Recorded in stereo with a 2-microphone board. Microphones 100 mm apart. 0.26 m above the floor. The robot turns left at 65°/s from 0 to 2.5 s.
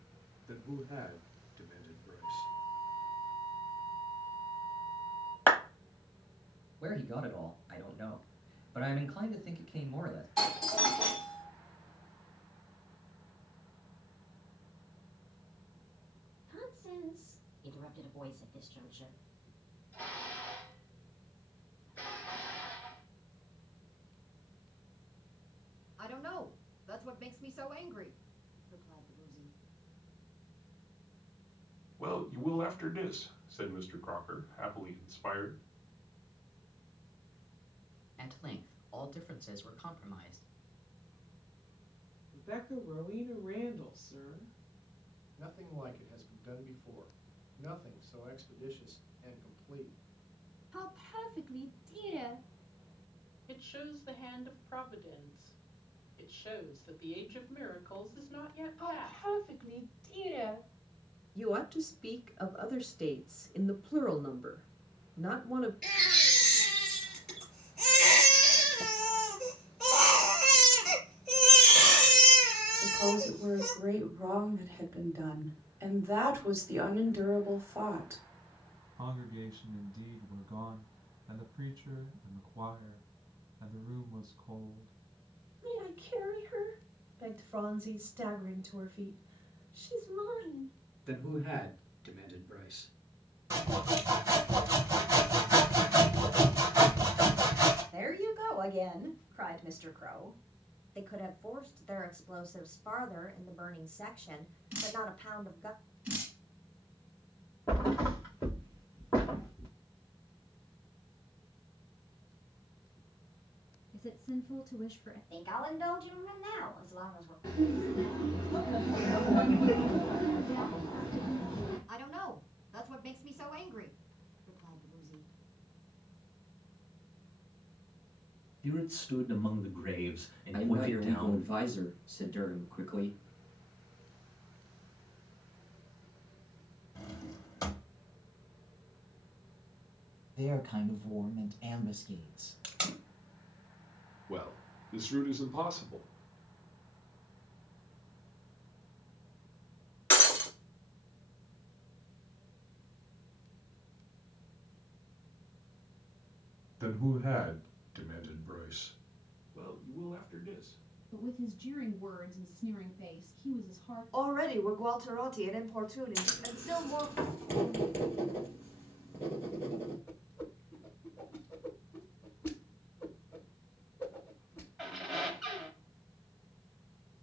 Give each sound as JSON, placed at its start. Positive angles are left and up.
{"t": 0.5, "sound": "a man speaking", "azimuth_deg": -55, "distance_m": 1.3}
{"t": 2.2, "sound": "a flute", "side_deg": 35, "distance_m": 1.0}
{"t": 5.5, "sound": "a clap", "side_deg": 20, "distance_m": 0.9}
{"t": 6.8, "sound": "a man speaking", "side_deg": 0, "distance_m": 1.4}
{"t": 10.4, "sound": "a doorbell", "side_deg": 0, "distance_m": 2.0}
{"t": 16.5, "sound": "a woman speaking", "side_deg": 30, "distance_m": 2.0}
{"t": 19.9, "sound": "dishes clattering", "side_deg": 20, "distance_m": 2.0}
{"t": 26.0, "sound": "a woman speaking", "side_deg": 5, "distance_m": 3.0}
{"t": 32.0, "sound": "a man speaking", "side_deg": 25, "distance_m": 1.7}
{"t": 38.2, "sound": "a man speaking", "side_deg": 15, "distance_m": 0.9}
{"t": 42.3, "sound": "a woman speaking", "side_deg": 15, "distance_m": 2.5}
{"t": 45.4, "sound": "a man speaking", "side_deg": -5, "distance_m": 1.5}
{"t": 50.7, "sound": "a woman speaking", "side_deg": -5, "distance_m": 1.1}
{"t": 53.5, "sound": "a woman speaking", "side_deg": 35, "distance_m": 1.2}
{"t": 58.8, "sound": "a woman speaking", "side_deg": 10, "distance_m": 1.0}
{"t": 61.4, "sound": "a woman speaking", "side_deg": 5, "distance_m": 0.9}
{"t": 65.8, "sound": "a baby crying", "side_deg": 5, "distance_m": 3.0}
{"t": 72.7, "sound": "a woman speaking", "side_deg": -25, "distance_m": 1.2}
{"t": 79.0, "sound": "a man speaking", "side_deg": -45, "distance_m": 1.4}
{"t": 85.6, "sound": "a woman speaking", "side_deg": -25, "distance_m": 1.0}
{"t": 91.1, "sound": "a man speaking", "side_deg": 5, "distance_m": 2.0}
{"t": 93.5, "sound": "sawing", "side_deg": -30, "distance_m": 1.4}
{"t": 97.9, "sound": "a woman speaking", "side_deg": -25, "distance_m": 1.0}
{"t": 101.0, "sound": "a woman speaking", "side_deg": 10, "distance_m": 0.9}
{"t": 104.7, "sound": "dripping", "side_deg": -15, "distance_m": 1.5}
{"t": 107.7, "sound": "a thud", "side_deg": 30, "distance_m": 2.5}
{"t": 113.9, "sound": "a woman speaking", "side_deg": 40, "distance_m": 2.5}
{"t": 115.3, "sound": "a woman speaking", "side_deg": 40, "distance_m": 1.1}
{"t": 117.4, "sound": "laughter", "side_deg": 35, "distance_m": 1.5}
{"t": 121.9, "sound": "a woman speaking", "side_deg": 0, "distance_m": 2.5}
{"t": 128.6, "sound": "a man speaking", "side_deg": 25, "distance_m": 3.0}
{"t": 130.5, "sound": "a man speaking", "side_deg": 25, "distance_m": 3.0}
{"t": 136.9, "sound": "a drawer", "side_deg": 35, "distance_m": 0.7}
{"t": 140.4, "sound": "a man speaking", "side_deg": -20, "distance_m": 1.1}
{"t": 142.6, "sound": "tape being pulled", "side_deg": -10, "distance_m": 1.0}
{"t": 144.3, "sound": "a man speaking", "side_deg": -10, "distance_m": 1.7}
{"t": 150.1, "sound": "breaking glass", "side_deg": 20, "distance_m": 1.7}
{"t": 156.8, "sound": "a man speaking", "side_deg": -30, "distance_m": 1.4}
{"t": 159.5, "sound": "a man speaking", "side_deg": 10, "distance_m": 1.8}
{"t": 161.1, "sound": "a woman speaking", "side_deg": 25, "distance_m": 3.0}
{"t": 164.1, "sound": "a woman speaking", "side_deg": 0, "distance_m": 1.7}
{"t": 166.2, "sound": "writing", "side_deg": 25, "distance_m": 2.0}
{"t": 170.1, "sound": "a whoosh", "side_deg": 25, "distance_m": 0.7}
{"t": 174.8, "sound": "a squeak", "side_deg": 0, "distance_m": 1.1}